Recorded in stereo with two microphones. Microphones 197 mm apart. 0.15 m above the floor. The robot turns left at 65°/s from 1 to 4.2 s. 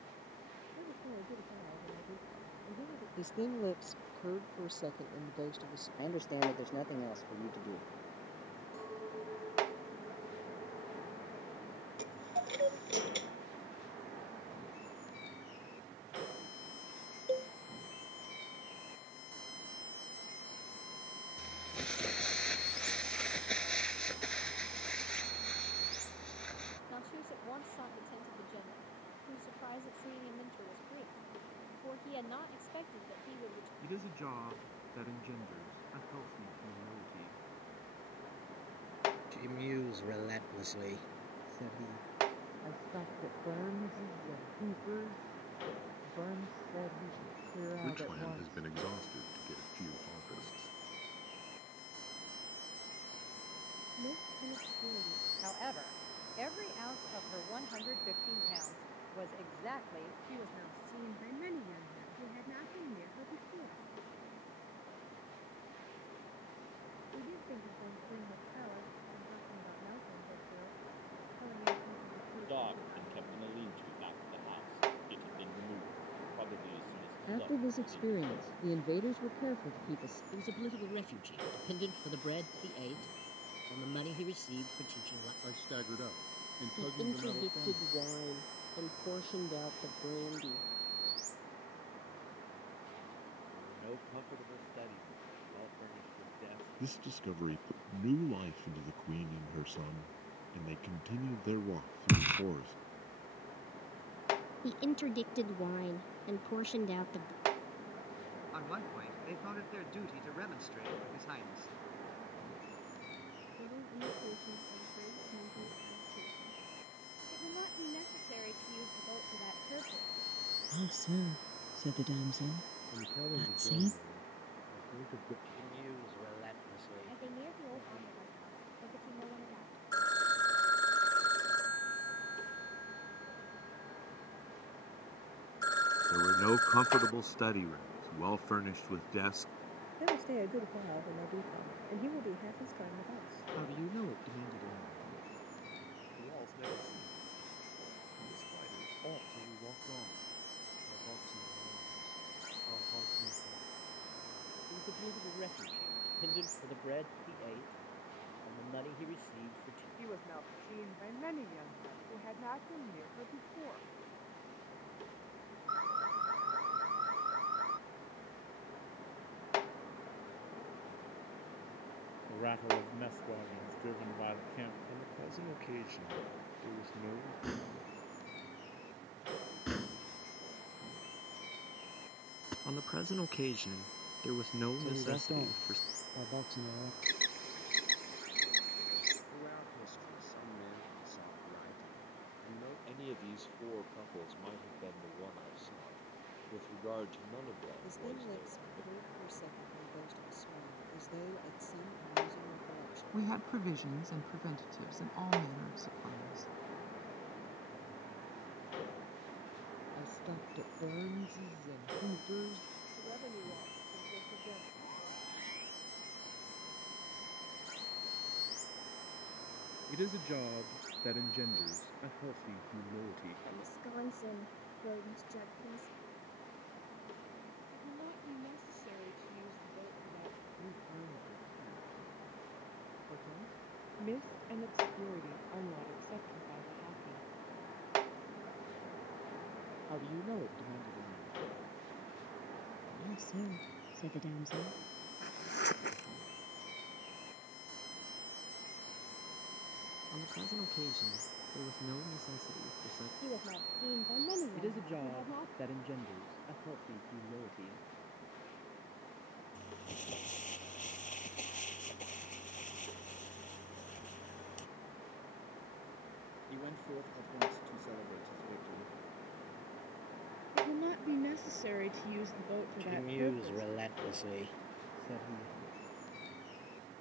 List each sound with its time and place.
0.8 s a woman speaking: 85° right; by 3.1 s 140° left
3.2 s a woman speaking: 45° left; by 5.9 s 20° right
6.0 s a man speaking: 20° left (ahead or behind)
8.7 s a clink: 15° right (ahead or behind)
12.0 s a chime: 70° right (ahead or behind)
17.3 s a cowbell: 35° right (ahead or behind)
21.4 s crumpling: 5° left (ahead or behind)
26.9 s a woman speaking: 25° left (ahead or behind)
33.8 s a woman speaking: 15° right (ahead or behind)
39.3 s a man speaking: 60° right (ahead or behind)
42.6 s a woman speaking: 20° right (ahead or behind)
47.8 s a man speaking: 5° left (ahead or behind)
54.0 s a woman speaking: 60° right (ahead or behind)
55.4 s a woman speaking: centre (ahead or behind)
60.3 s a woman speaking: 55° right (ahead or behind)
67.1 s a woman speaking: 50° right (ahead or behind)
72.4 s a man speaking: 40° right (ahead or behind)
77.3 s a woman speaking: 20° left (ahead or behind)
80.3 s a man speaking: 30° left (ahead or behind)
85.4 s a man speaking: 25° right (ahead or behind)
86.8 s a woman speaking: 25° left (ahead or behind)
93.5 s a man speaking: 40° right (ahead or behind)
96.8 s a man speaking: 40° right (ahead or behind)
102.1 s a gunshot: 10° right (ahead or behind)
104.6 s a woman speaking: 30° left (ahead or behind)
108.5 s a man speaking: 5° right (ahead or behind)
113.6 s a woman speaking: 85° right
117.3 s a woman speaking: 40° left (ahead or behind)
120.7 s a woman speaking: 35° right (ahead or behind)
122.9 s a man speaking: 10° left (ahead or behind)
125.5 s a man speaking: centre (ahead or behind)
127.1 s a woman speaking: 10° right (ahead or behind)
129.9 s a phone ringing: 20° left (ahead or behind)
136.1 s a man speaking: 15° left (ahead or behind)
140.0 s a woman speaking: 50° right (ahead or behind)
143.6 s a man speaking: 30° left (ahead or behind)
146.2 s a man speaking: 50° left (ahead or behind)
149.3 s a man speaking: 20° left (ahead or behind)
154.7 s a man speaking: 40° left (ahead or behind)
160.0 s a woman speaking: 10° left (ahead or behind)
165.7 s an alarm: 80° left
172.3 s a man speaking: 50° left (ahead or behind)
174.9 s a man speaking: 55° right (ahead or behind)
177.4 s knocking: centre (ahead or behind)
182.7 s a man speaking: 5° left (ahead or behind)
184.8 s a man speaking: 50° right (ahead or behind)
187.0 s an alarm: 50° left (ahead or behind)
189.3 s a man speaking: 80° left
192.9 s a man speaking: centre (ahead or behind)
197.8 s a woman speaking: 55° left (ahead or behind)
203.1 s a woman speaking: 20° right (ahead or behind)
210.0 s a woman speaking: 70° right (ahead or behind)
213.0 s a woman speaking: 25° right (ahead or behind)
214.7 s a zipper: 35° left (ahead or behind)
219.9 s a woman speaking: 50° right (ahead or behind)
223.4 s a woman speaking: 55° left (ahead or behind)
227.7 s a woman speaking: 50° right (ahead or behind)
230.6 s a man speaking: 25° right (ahead or behind)
234.0 s a woman speaking: 10° right (ahead or behind)
239.9 s a man speaking: 30° right (ahead or behind)
243.0 s a woman speaking: 45° left (ahead or behind)
245.2 s a zipper: 60° left (ahead or behind)
250.1 s a man speaking: 20° right (ahead or behind)
253.2 s a woman speaking: 30° left (ahead or behind)
254.5 s a woman speaking: 5° right (ahead or behind)
259.6 s crumpling: 40° left (ahead or behind)
266.5 s a man speaking: 35° right (ahead or behind)
270.6 s a woman speaking: 65° right (ahead or behind)
272.8 s a man speaking: 5° right (ahead or behind)